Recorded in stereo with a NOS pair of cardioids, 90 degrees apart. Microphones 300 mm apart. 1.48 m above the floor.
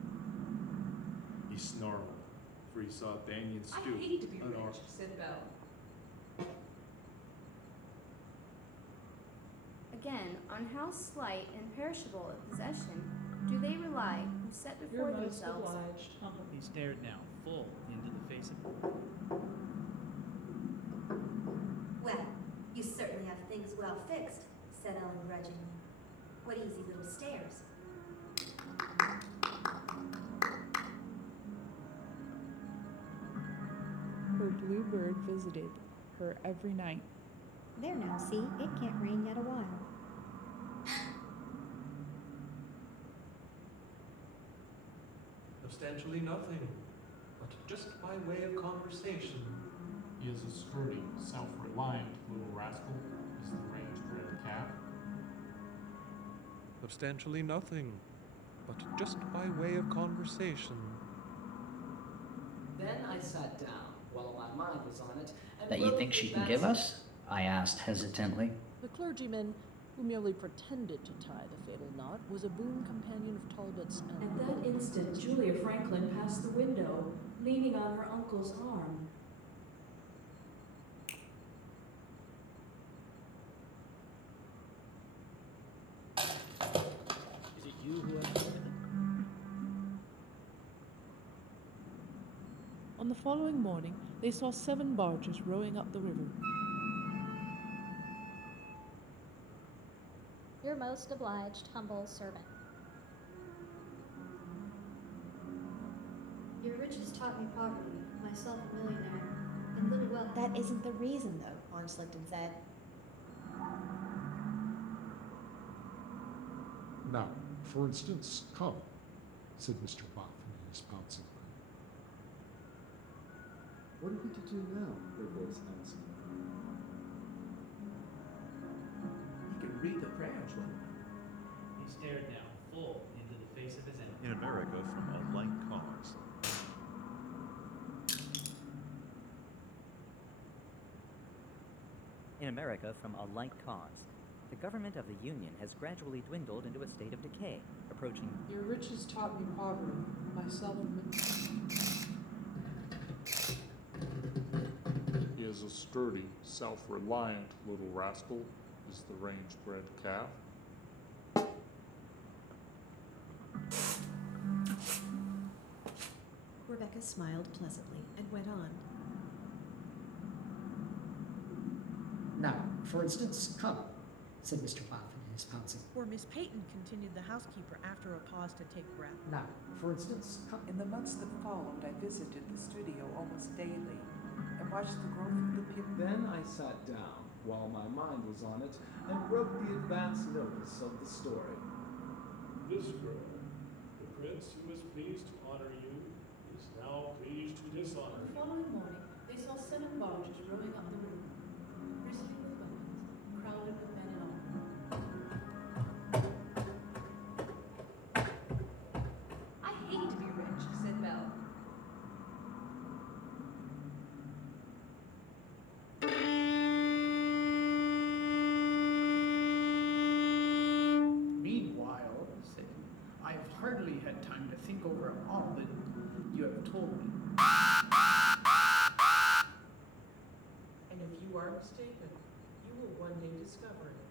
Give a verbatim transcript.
He snarled, for he saw Banyan stoop. I hate to be rich, said Belle. Again, on how slight and perishable a possession do they rely who set before You're themselves. Most obliged. He stared now full into the face of him. Well, you certainly have things well fixed, said Ellen grudgingly. What easy little stairs. Her bluebird visited her every night. There now, see, it can't rain yet a while. Substantially nothing, but just by way of conversation. He is a sturdy, self-reliant little rascal, is the range-bred calf. Substantially nothing, but just by way of conversation. Then I sat down, while my mind was on it, and that you think she can give us? I asked hesitantly. The clergyman, who merely pretended to tie the fatal knot, was a boon companion of Talbot's. And at that instant, Julia Franklin passed the window, leaning on her uncle's arm. Is it you who has it? On the following morning, they saw seven barges rowing up the river. Your most obliged, humble servant. Your riches taught me poverty, myself a millionaire, and little wealth. That isn't the reason, though, Aunt Slickton said. Now, for instance, come, said Mister Boffin responsibly. What are we to do now? Her voice asked. Read the prayers one night. He stared now full into the face of his enemy. In America from a light cause. In America from a light cause. The government of the Union has gradually dwindled into a state of decay, approaching... Your riches taught me poverty, myself and... He is a sturdy, self-reliant little rascal, is the range-bred calf. Rebecca smiled pleasantly and went on. Now, for instance, come, said Mister Boffin in his pouncing. Or Miss Peyton, continued the housekeeper after a pause to take breath. Now, for instance, come. In the months that followed, I visited the studio almost daily and watched the growth of the people. Then I sat down, while my mind was on it, and wrote the advance notice of the story. This girl, the prince who was pleased to honor you, is now pleased to dishonor you. The following morning, they saw seven barges rowing up the river, bristling with weapons, crowded with men and arms. I hate to be rich, said Belle. Hardly had time to think over all that you have told me. And if you are mistaken, you will one day discover it.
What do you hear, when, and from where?
1.5 s a man speaking: 50° left, 3 m
3.7 s a woman speaking: 65° right, 7 m
6.4 s a snare drum: 70° right, 6 m
9.9 s a woman speaking: 5° left, 3 m
14.9 s a woman speaking: 30° right, 3 m
16.5 s a man speaking: 60° right, 1.4 m
18.6 s knocking: 15° left, 5 m
22.0 s a woman speaking: 55° right, 6.5 m
28.4 s a clap: 65° left, 3 m
34.4 s a woman speaking: 25° right, 0.6 m
37.8 s a woman speaking: 20° left, 2 m
40.9 s a gasp: 60° right, 6.5 m
45.6 s a man speaking: 60° right, 6.5 m
50.2 s a man speaking: 10° left, 6 m
56.8 s a man speaking: 40° right, 0.5 m
62.8 s a man speaking: 65° right, 6.5 m
65.7 s a man speaking: 5° right, 3 m
68.8 s a woman speaking: 15° right, 0.7 m
74.2 s a woman speaking: 70° right, 7 m
81.1 s a finger snap: 45° left, 3.5 m
86.2 s a rattle: 20° right, 2 m
87.6 s a man speaking: 50° left, 1.1 m
93.0 s a woman speaking: 20° right, 0.6 m
96.4 s a flute: 60° right, 7 m
100.6 s a woman speaking: 15° right, 1.6 m
106.6 s a woman speaking: 55° right, 6.5 m
110.3 s a woman speaking: 20° right, 3 m
117.1 s a man speaking: 65° right, 1.0 m
124.0 s a man speaking: 15° right, 2 m
129.5 s a man speaking: 50° left, 2 m
131.8 s a man speaking: 60° right, 6.5 m
134.2 s a man speaking: 55° right, 1.2 m
136.4 s a gunshot: 55° left, 1.6 m
138.1 s crushing: 30° left, 2.5 m
142.4 s a man speaking: 5° left, 0.6 m
148.5 s a woman speaking: 15° left, 4 m
151.1 s a camera shutter: 10° right, 1.9 m
152.6 s cutlery clinking: 15° left, 3.5 m
155.4 s a man speaking: 15° left, 1.7 m
161.4 s a snare drum: 10° left, 1.3 m
163.7 s a squeak: 60° right, 1.5 m
166.7 s a woman speaking: 45° left, 1.3 m
172.4 s a man speaking: 45° right, 3 m
175.9 s a woman speaking: 45° right, 1.0 m
179.3 s a man speaking: 60° left, 1.7 m
180.7 s a woman speaking: 5° right, 3 m
186.0 s a man speaking: 40° left, 1.8 m
192.6 s a man speaking: 60° right, 6.5 m
198.1 s a woman speaking: 65° right, 8 m
204.9 s running footsteps: 5° left, 5.5 m
209.6 s a woman speaking: 65° right, 7.5 m
216.0 s a violin: 40° left, 0.6 m
221.3 s a man speaking: 55° right, 3.5 m
227.4 s an alarm: straight ahead, 0.7 m
230.9 s a woman speaking: 55° right, 7 m